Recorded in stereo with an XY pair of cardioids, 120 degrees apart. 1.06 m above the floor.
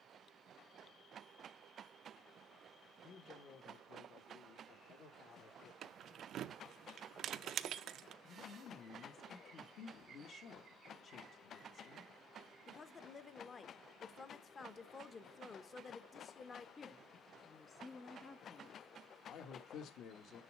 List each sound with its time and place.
3.0 s a man speaking: 45° left, 1.0 m; by 5.7 s 80° left, 2.5 m
5.8 s keys jangling: 60° right, 0.5 m
8.2 s a woman speaking: 65° left, 1.2 m
12.7 s a woman speaking: 35° left, 0.8 m
16.8 s a woman speaking: 30° left, 1.3 m
19.3 s a man speaking: 65° left, 1.4 m